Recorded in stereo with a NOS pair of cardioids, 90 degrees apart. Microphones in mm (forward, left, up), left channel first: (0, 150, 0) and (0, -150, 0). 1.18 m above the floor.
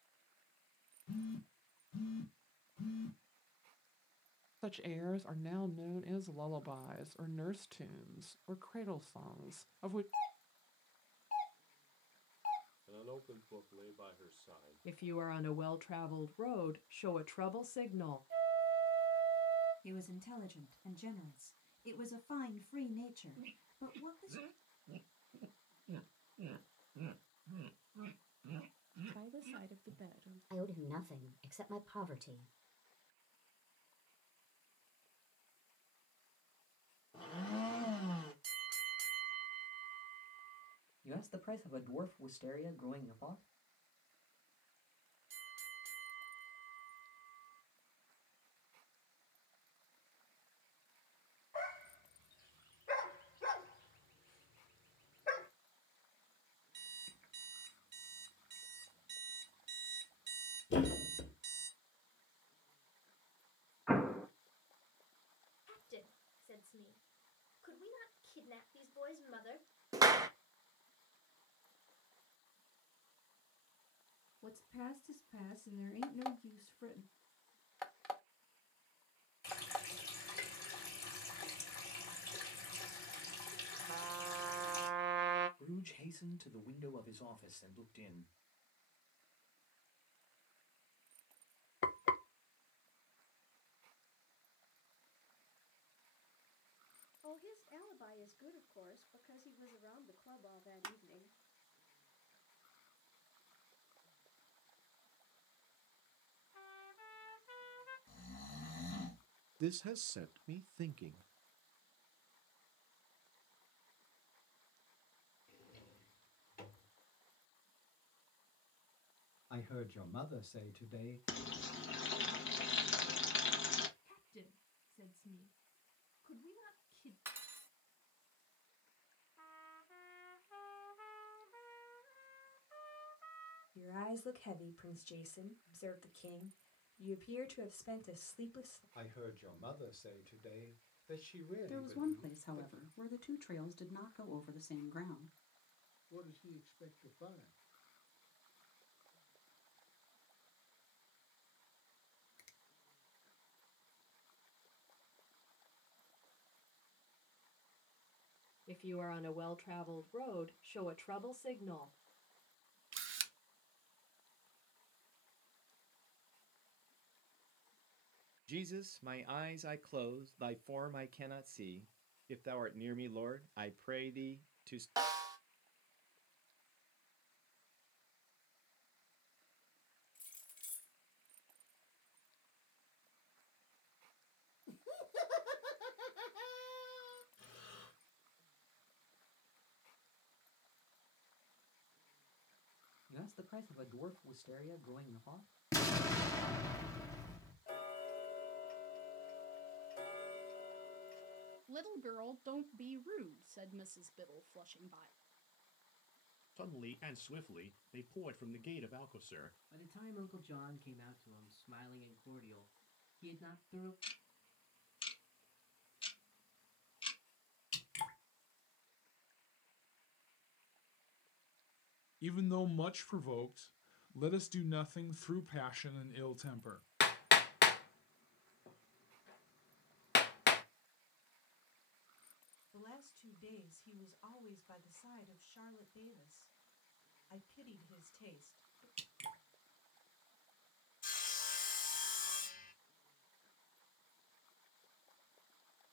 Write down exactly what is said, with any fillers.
Such airs are now known as lullabies, or nurse tunes, or cradle songs, of which an unopened book lay by her side. If you are on a well-traveled road, show a trouble signal. He was intelligent and generous. It was a fine, free nature. But what was... By the side of the bed. I owed him nothing except my poverty. You asked the price of a dwarf wisteria growing in a pot? Captain, said Smee, could we not kidnap these boys' mother? What's past is past, and there ain't no use fretting. Rouge hastened to the window of his office and looked in. Oh, his alibi is good, of course, because he was around the club all that evening. This has set me thinking. I heard your mother say today... Captain, said Smee, could we not kid... Your eyes look heavy, Prince Jason, observed the king. You appear to have spent a sleepless... I heard your mother say today that she really... There was one place, however, where the two trails did not go over the same ground. What does he expect to find? If you are on a well-traveled road, show a trouble signal. Jesus, my eyes I close, thy form I cannot see. If thou art near me, Lord, I pray thee to... You asked the price of a dwarf wisteria growing in a pot? Little girl, don't be rude, said Missus Biddle, flushing by. Suddenly and swiftly, they poured from the gate of Alcocer. By the time Uncle John came out to him, smiling and cordial, he had not thoroughly... Even though much provoked, let us do nothing through passion and ill temper. The last two days he was always by the side of Charlotte Davis. I pitied his taste.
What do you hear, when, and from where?
1.1 s a phone buzzing: 60° left, 1.4 m
4.6 s a woman speaking: straight ahead, 0.5 m
10.1 s a doorbell: 25° left, 1.2 m
12.9 s a man speaking: 15° right, 1.1 m
14.8 s a woman speaking: 65° left, 0.6 m
18.3 s a flute: 40° right, 0.7 m
19.8 s a woman speaking: 30° left, 2.0 m
23.4 s a squeak: 65° right, 0.7 m
29.1 s a woman speaking: 35° right, 0.6 m
30.5 s a woman speaking: 5° right, 1.2 m
37.1 s a blender: 15° left, 1.2 m
38.4 s a bell: 55° right, 0.7 m
41.0 s a man speaking: 25° left, 1.6 m
45.3 s a bell: 40° right, 0.7 m
51.5 s a dog barking: 30° left, 1.8 m
56.7 s an alarm clock: 35° right, 0.8 m
60.7 s a thud: 40° left, 1.6 m
63.9 s an explosion: straight ahead, 0.7 m
65.7 s a woman speaking: 40° left, 1.7 m
69.9 s a clap: 10° right, 0.6 m
74.4 s a woman speaking: 45° left, 1.3 m
76.0 s an alarm clock: straight ahead, 1.1 m
79.4 s a running tap: 30° left, 1.8 m
83.9 s a trumpet: 40° right, 0.5 m
85.6 s a man speaking: 25° left, 1.5 m
91.8 s frying: 40° left, 0.7 m
97.2 s a woman speaking: 35° left, 1.4 m
100.8 s crushing: 45° right, 1.1 m
106.5 s a trumpet: 70° left, 1.3 m
108.1 s snoring: 30° left, 2 m
109.6 s a man speaking: 70° right, 0.5 m
115.5 s a drawer: 30° left, 1.6 m
119.5 s a man speaking: 65° left, 1.6 m
121.3 s frying: 40° left, 1.1 m
124.0 s a woman speaking: 30° left, 2 m
127.2 s cutlery clinking: 10° right, 0.8 m
129.4 s a trumpet: 5° left, 1.1 m
133.8 s a woman speaking: 50° left, 1.5 m
138.9 s a man speaking: 30° left, 1.7 m
141.7 s a woman speaking: 35° left, 1.3 m
146.1 s a man speaking: 45° left, 1.4 m
152.4 s a finger snap: 65° left, 0.8 m
158.7 s a woman speaking: 20° left, 1.3 m
162.9 s a camera shutter: 40° right, 0.5 m
168.5 s a man speaking: 30° right, 0.5 m
175.0 s a snare drum: 10° right, 0.7 m
180.2 s keys jangling: 25° left, 1.4 m
184.7 s laughter: 55° left, 1.4 m
187.4 s breathing: 55° left, 1.5 m
193.1 s a man speaking: 65° left, 1.1 m
195.7 s an explosion: 10° left, 1.0 m
197.7 s ticking: 30° left, 1.8 m
201.7 s a woman speaking: 25° right, 0.6 m
206.6 s a man speaking: 25° left, 0.7 m
209.7 s a man speaking: 30° left, 1.9 m
214.0 s ticking: 15° left, 0.8 m
217.7 s dripping: 45° left, 1.6 m
222.2 s a man speaking: 50° left, 0.6 m
227.0 s hammering: 35° left, 0.8 m
232.7 s a woman speaking: 50° left, 1.6 m
239.0 s dripping: 20° right, 0.6 m
241.0 s sawing: 30° left, 0.6 m